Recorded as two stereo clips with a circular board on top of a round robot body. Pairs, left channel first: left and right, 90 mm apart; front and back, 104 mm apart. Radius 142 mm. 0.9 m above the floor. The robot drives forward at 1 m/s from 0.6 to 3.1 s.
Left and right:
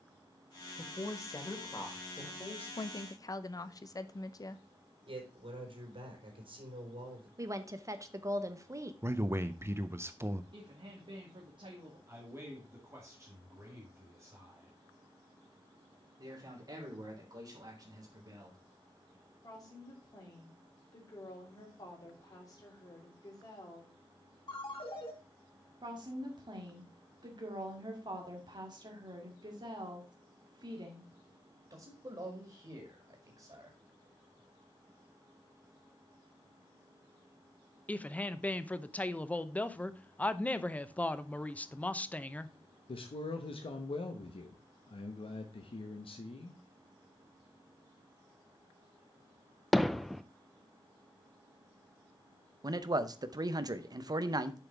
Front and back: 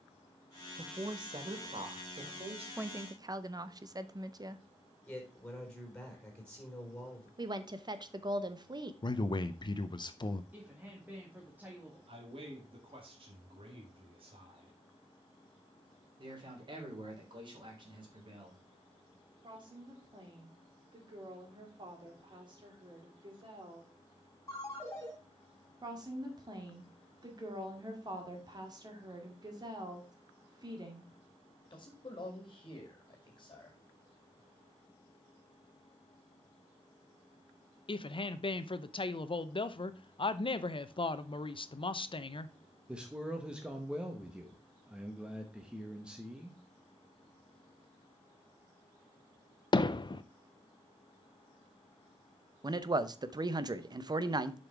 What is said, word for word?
Before seven o'clock, the whole... Pointing to Kalganach, she said to Mitya. Yet, when I drew back, I could see no wall. We went to fetch the golden fleet. Right away, Peter was full. Even hand fan for the title. I waved the question gravely aside. They are found everywhere that glacial action has prevailed. Crossing the plain, the girl and her father passed her herd of gazelle. Crossing the plain, the girl and her father passed a herd of gazelle, feeding. Doesn't belong here, I think, sire. If it hadn't been for the tale of Old Duffer, I'd never have thought of Maurice the Mustanger. This world has gone well with you. I am glad to hear and see. When it was the three hundred forty-ninth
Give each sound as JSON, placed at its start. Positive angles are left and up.
{"t": 0.8, "sound": "a woman speaking", "azimuth_deg": 120, "distance_m": 1.4}
{"t": 2.8, "sound": "a woman speaking", "azimuth_deg": 105, "distance_m": 0.8}
{"t": 5.1, "sound": "a man speaking", "azimuth_deg": -80, "distance_m": 3.5}
{"t": 7.4, "sound": "a woman speaking", "azimuth_deg": -140, "distance_m": 1.1}
{"t": 9.0, "sound": "a man speaking", "azimuth_deg": -35, "distance_m": 0.6}
{"t": 10.5, "sound": "a woman speaking", "azimuth_deg": -110, "distance_m": 2.0}
{"t": 12.1, "sound": "a man speaking", "azimuth_deg": -150, "distance_m": 2.0}
{"t": 16.2, "sound": "a man speaking", "azimuth_deg": -140, "distance_m": 3.5}
{"t": 19.4, "sound": "a woman speaking", "azimuth_deg": 135, "distance_m": 3.5}
{"t": 24.5, "sound": "a ringtone", "azimuth_deg": 60, "distance_m": 2.5}
{"t": 25.8, "sound": "a woman speaking", "azimuth_deg": -130, "distance_m": 2.0}
{"t": 31.7, "sound": "a man speaking", "azimuth_deg": -50, "distance_m": 2.0}
{"t": 37.9, "sound": "a woman speaking", "azimuth_deg": 20, "distance_m": 0.8}
{"t": 42.9, "sound": "a man speaking", "azimuth_deg": 100, "distance_m": 1.0}
{"t": 49.7, "sound": "hammering", "azimuth_deg": 0, "distance_m": 0.6}
{"t": 52.6, "sound": "a man speaking", "azimuth_deg": -135, "distance_m": 0.7}